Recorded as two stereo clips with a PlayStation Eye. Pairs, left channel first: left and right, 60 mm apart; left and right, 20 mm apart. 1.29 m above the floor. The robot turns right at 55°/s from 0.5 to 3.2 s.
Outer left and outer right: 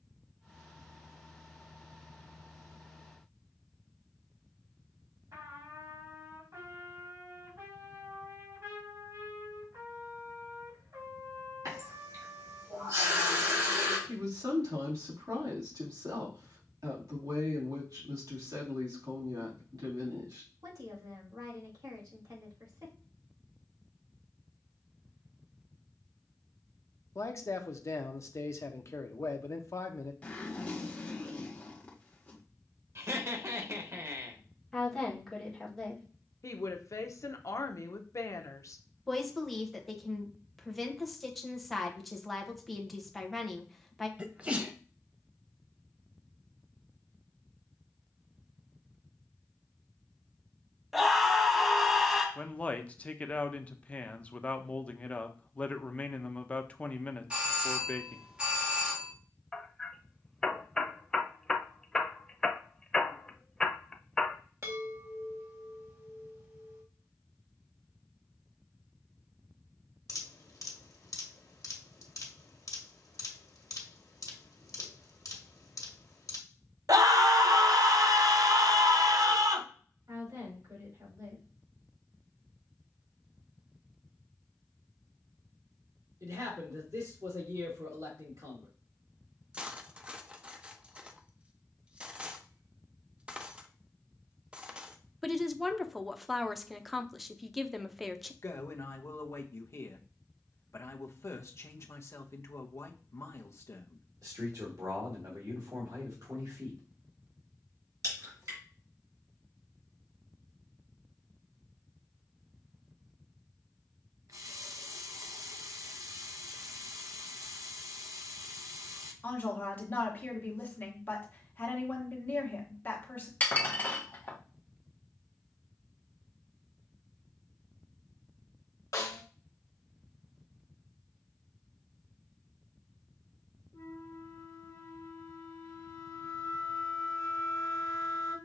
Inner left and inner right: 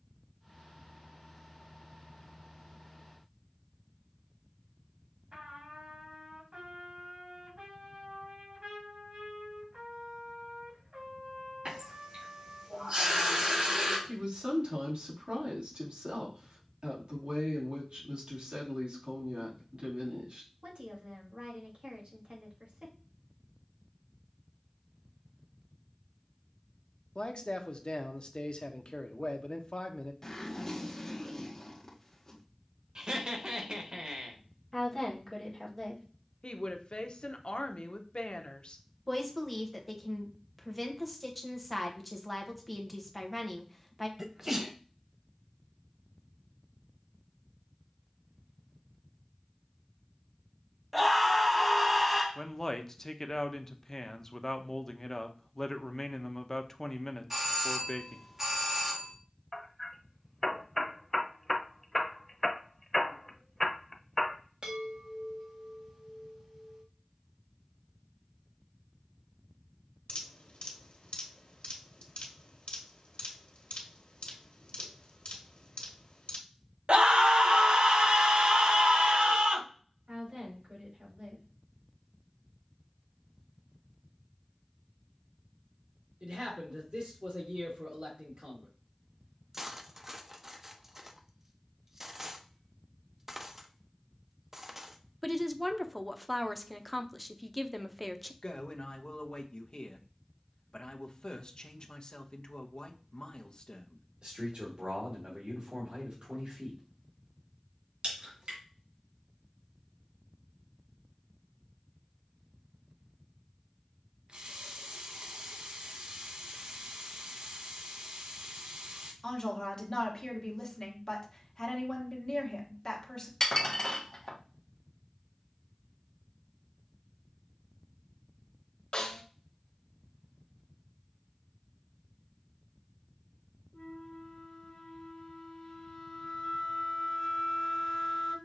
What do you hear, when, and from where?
5.3 s a trumpet: 65° right (ahead or behind), 2.5 m
11.7 s a running tap: 80° right, 3 m
14.1 s a woman speaking: 80° right, 2.5 m
20.6 s a woman speaking: 80° right, 2 m
27.1 s a man speaking: 50° left (ahead or behind), 0.7 m
30.2 s a zipper: 25° left (ahead or behind), 1.6 m
33.0 s laughter: 50° right (ahead or behind), 1.0 m
34.7 s a woman speaking: 5° left (ahead or behind), 1.5 m
36.4 s a woman speaking: 55° left (ahead or behind), 0.7 m
39.1 s a woman speaking: centre (ahead or behind), 1.1 m
44.2 s a sneeze: 20° right (ahead or behind), 0.9 m
50.9 s a scream: 5° right (ahead or behind), 0.9 m
52.4 s a man speaking: 20° left (ahead or behind), 0.6 m
57.3 s a doorbell: 20° right (ahead or behind), 0.9 m
59.5 s hammering: 10° left (ahead or behind), 0.7 m
64.6 s a chime: 50° right (ahead or behind), 1.7 m
70.1 s dripping: 70° left (ahead or behind), 1.4 m
76.9 s a scream: 75° right (ahead or behind), 0.6 m
80.1 s a woman speaking: 80° right, 3.5 m
86.2 s a man speaking: 80° right, 3.5 m
89.5 s cutlery clinking: 15° right (ahead or behind), 0.5 m
95.2 s a woman speaking: centre (ahead or behind), 0.5 m
98.4 s a man speaking: 50° left (ahead or behind), 0.8 m
104.2 s a man speaking: 70° right (ahead or behind), 1.7 m
108.0 s a crack: 65° right (ahead or behind), 2.5 m
114.3 s a running tap: 60° right (ahead or behind), 0.8 m
119.2 s a woman speaking: 30° left (ahead or behind), 1.4 m
123.4 s dishes clattering: 30° left (ahead or behind), 1.2 m
128.9 s a snare drum: 65° left (ahead or behind), 1.4 m
133.7 s a flute: 60° left (ahead or behind), 1.4 m